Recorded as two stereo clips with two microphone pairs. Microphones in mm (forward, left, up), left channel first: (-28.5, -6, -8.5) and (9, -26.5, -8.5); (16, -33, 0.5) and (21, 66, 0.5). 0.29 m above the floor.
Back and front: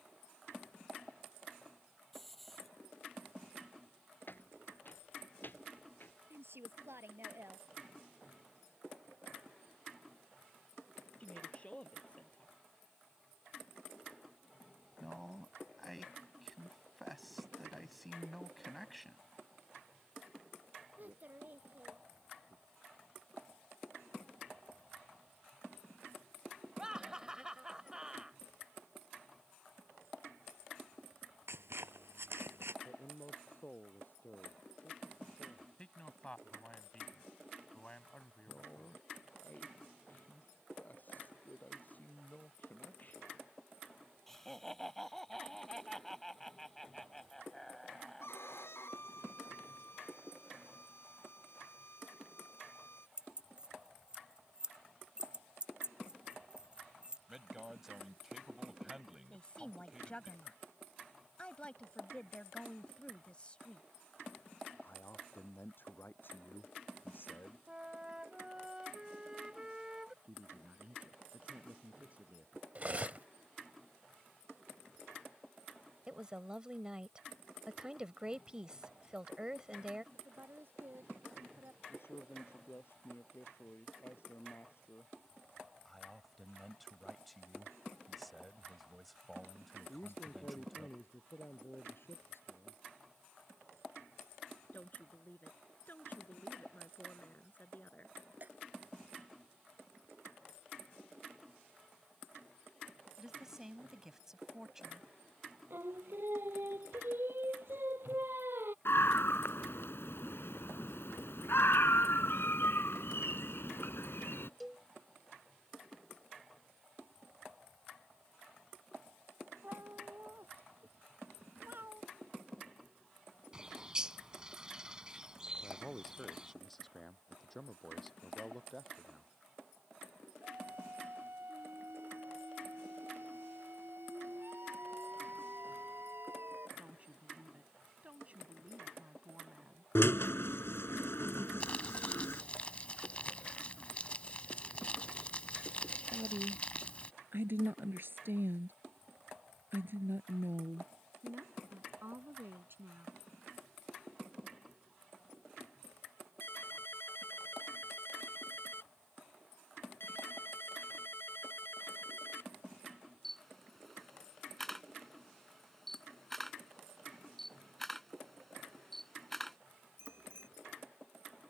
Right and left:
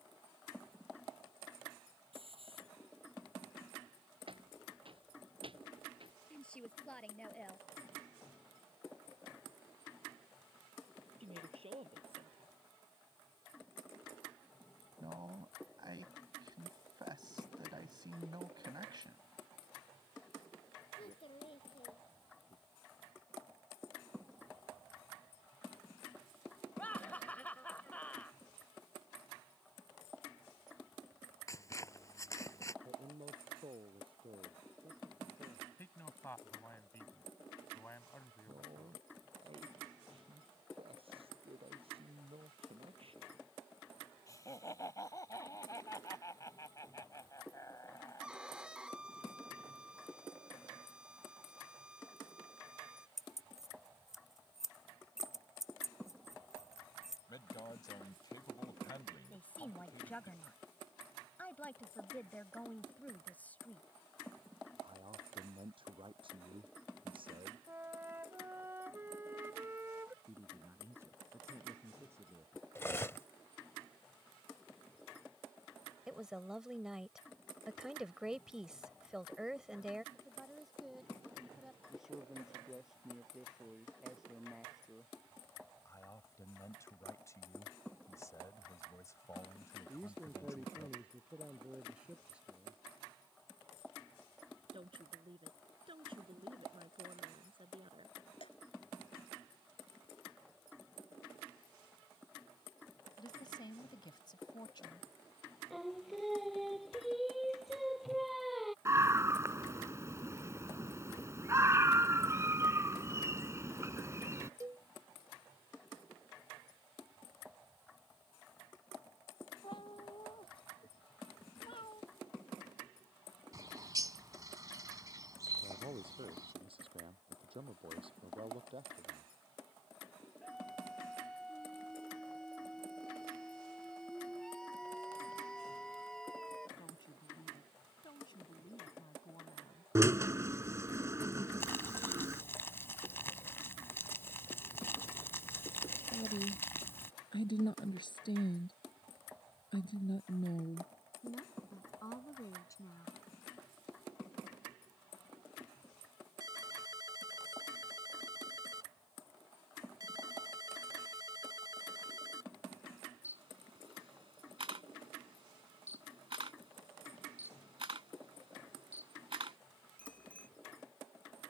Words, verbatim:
And she was plotting no ill. You made a show of it. No, I confess that I see no connection. Soul is soul. Take no thought for why I'm beaten, for why I'm utterly overthrown. I confess that I see no connection. Midgards are incapable of handling. They seem like juggernauts. I'd like to forbid their going through this street. I often meant to write to you, he said. You do not answer. Let's not listen fixedly. It was a lovely night. A kind of gray peace filled earth and air. The butter is good. Put up. The servants addressed me officially as their master. I often meant to write to you, he said, his voice falling to a confidential tone. We put on board the ship this morning. Don't you believe it? Don't you believe it, my poor man, said the other. It is the same with the gifts of fortune. I'm gonna be surprised. I've always heard, said Missus Graham, that the drummer boys were well looked after now. Don't you believe it? Don't you believe it, my poor man? Daddy, I did not understand. I did not know. No, that's all the rage now.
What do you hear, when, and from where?
2.1 s a hiss: 65° left
4.3 s footsteps: 115° left
6.3 s a woman speaking: 15° right
11.2 s a woman speaking: 95° left
15.0 s a man speaking: 60° left
21.0 s a child speaking: 70° right
26.8 s laughter: 55° right
31.5 s scissors: 35° right
32.9 s a man speaking: 115° left
35.8 s a man speaking: 155° right
38.5 s a man speaking: 105° left
44.3 s laughter: 130° right
48.2 s a violin: 170° left
53.2 s keys jangling: 5° left
57.3 s a man speaking: 105° right
59.3 s a woman speaking: 160° right
64.8 s a man speaking: 115° left
67.7 s a flute: 35° left
70.2 s a man speaking: 25° left
72.8 s cutlery clinking: 40° right
76.1 s a woman speaking: 10° left
80.1 s a woman speaking: straight ahead
81.9 s a man speaking: 170° left
85.8 s a man speaking: 120° right
89.9 s a man speaking: 165° left
94.7 s a woman speaking: 110° left
98.4 s dripping: 70° right
103.2 s a woman speaking: 105° right
105.7 s singing: straight ahead
108.8 s a scream: 145° left
114.6 s a cowbell: 65° left
119.6 s a cat meowing: 60° right
123.5 s a bird: 40° left
125.6 s a man speaking: 65° left
130.4 s a scream: 10° right
136.8 s a woman speaking: 75° right
139.9 s a drill: 145° left
141.6 s crumpling: 155° right
146.1 s a woman speaking: 60° right
151.2 s a woman speaking: 40° right
156.4 s a ringtone: 135° left
163.2 s a camera shutter: 70° left
170.0 s a bicycle bell: 15° right